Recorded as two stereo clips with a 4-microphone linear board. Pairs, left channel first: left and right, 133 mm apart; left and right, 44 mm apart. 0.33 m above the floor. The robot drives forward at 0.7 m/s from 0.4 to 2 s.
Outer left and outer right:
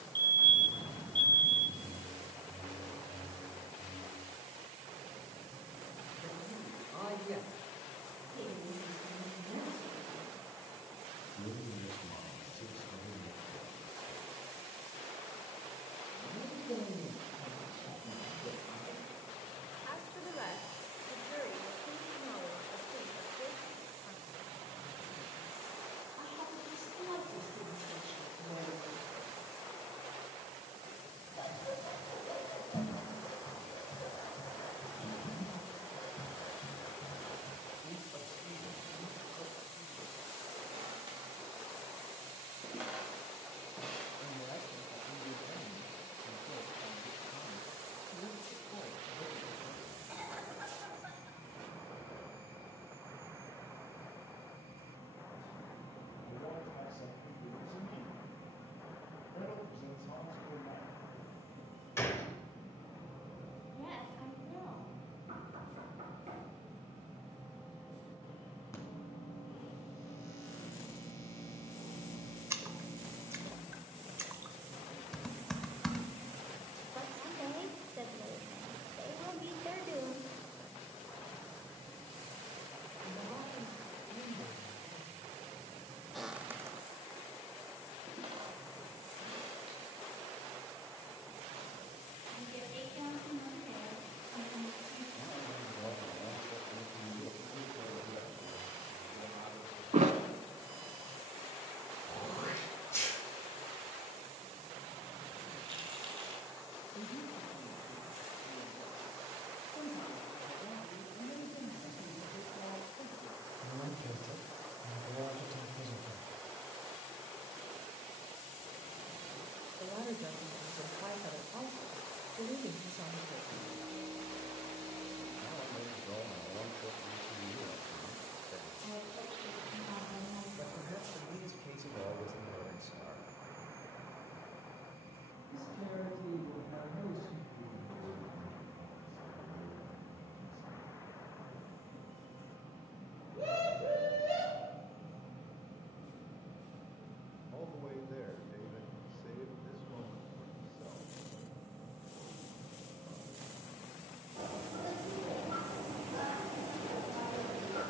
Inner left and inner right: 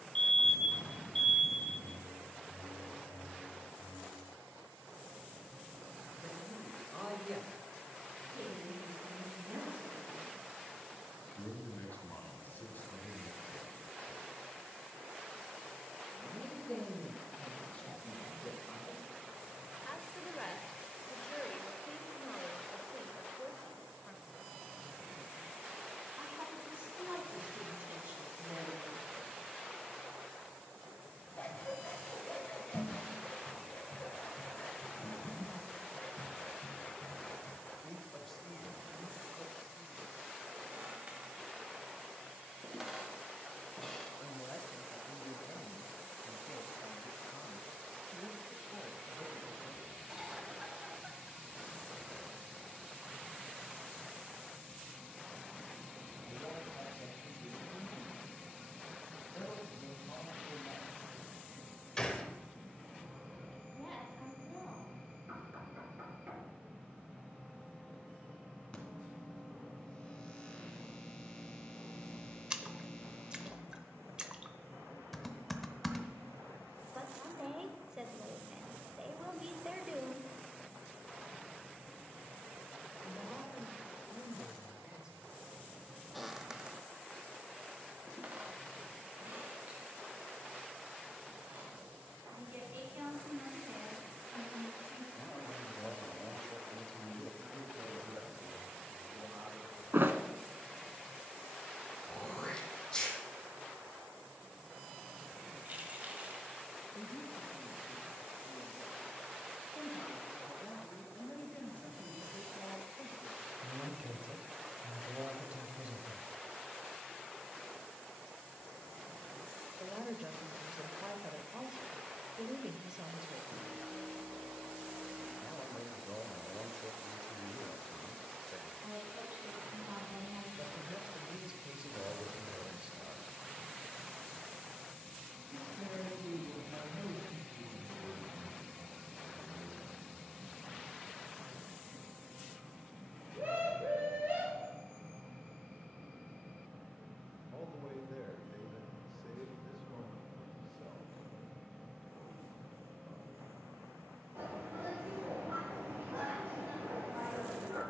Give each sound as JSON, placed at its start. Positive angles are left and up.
{"t": 0.1, "sound": "a fire alarm", "side_deg": 15, "distance_m": 2.5}
{"t": 1.7, "sound": "a whoosh", "side_deg": -5, "distance_m": 3.0}
{"t": 6.2, "sound": "a man speaking", "side_deg": -10, "distance_m": 1.6}
{"t": 8.3, "sound": "a woman speaking", "side_deg": -70, "distance_m": 5.5}
{"t": 11.3, "sound": "a man speaking", "side_deg": 55, "distance_m": 1.7}
{"t": 16.1, "sound": "a man speaking", "side_deg": 35, "distance_m": 3.5}
{"t": 19.9, "sound": "a woman speaking", "side_deg": 20, "distance_m": 0.9}
{"t": 26.2, "sound": "a woman speaking", "side_deg": -50, "distance_m": 2.5}
{"t": 31.4, "sound": "scissors", "side_deg": 40, "distance_m": 2.5}
{"t": 37.8, "sound": "a man speaking", "side_deg": 5, "distance_m": 0.9}
{"t": 40.7, "sound": "footsteps", "side_deg": -45, "distance_m": 3.0}
{"t": 44.2, "sound": "a man speaking", "side_deg": 30, "distance_m": 1.3}
{"t": 50.1, "sound": "a cough", "side_deg": -15, "distance_m": 1.4}
{"t": 56.2, "sound": "a man speaking", "side_deg": 55, "distance_m": 1.6}
{"t": 62.0, "sound": "a gunshot", "side_deg": 20, "distance_m": 1.0}
{"t": 63.7, "sound": "a woman speaking", "side_deg": 0, "distance_m": 3.0}
{"t": 65.3, "sound": "knocking", "side_deg": -70, "distance_m": 4.5}
{"t": 68.7, "sound": "a microwave", "side_deg": 25, "distance_m": 2.0}
{"t": 72.5, "sound": "a splash", "side_deg": -20, "distance_m": 0.7}
{"t": 75.1, "sound": "typing on a keyboard", "side_deg": 5, "distance_m": 0.9}
{"t": 77.0, "sound": "a woman speaking", "side_deg": -15, "distance_m": 0.9}
{"t": 83.0, "sound": "a man speaking", "side_deg": -20, "distance_m": 1.4}
{"t": 86.1, "sound": "footsteps", "side_deg": 0, "distance_m": 0.7}
{"t": 92.3, "sound": "a woman speaking", "side_deg": -60, "distance_m": 3.5}
{"t": 95.2, "sound": "a man speaking", "side_deg": 20, "distance_m": 1.3}
{"t": 97.4, "sound": "a man speaking", "side_deg": -70, "distance_m": 2.5}
{"t": 99.9, "sound": "a thud", "side_deg": -70, "distance_m": 0.6}
{"t": 102.1, "sound": "throat clearing", "side_deg": 20, "distance_m": 2.5}
{"t": 105.7, "sound": "keys jangling", "side_deg": -45, "distance_m": 1.5}
{"t": 107.0, "sound": "a woman speaking", "side_deg": 45, "distance_m": 3.5}
{"t": 113.6, "sound": "a man speaking", "side_deg": -35, "distance_m": 1.3}
{"t": 119.8, "sound": "a woman speaking", "side_deg": -20, "distance_m": 0.9}
{"t": 123.5, "sound": "a microwave", "side_deg": -65, "distance_m": 5.0}
{"t": 125.4, "sound": "a man speaking", "side_deg": 10, "distance_m": 0.9}
{"t": 128.8, "sound": "a woman speaking", "side_deg": -45, "distance_m": 3.0}
{"t": 130.6, "sound": "a man speaking", "side_deg": -25, "distance_m": 1.0}
{"t": 135.5, "sound": "a man speaking", "side_deg": -40, "distance_m": 5.0}
{"t": 137.5, "sound": "a man speaking", "side_deg": -60, "distance_m": 2.5}
{"t": 143.3, "sound": "a scream", "side_deg": -55, "distance_m": 5.5}
{"t": 147.5, "sound": "a man speaking", "side_deg": 5, "distance_m": 1.0}
{"t": 154.3, "sound": "a bird", "side_deg": -75, "distance_m": 5.0}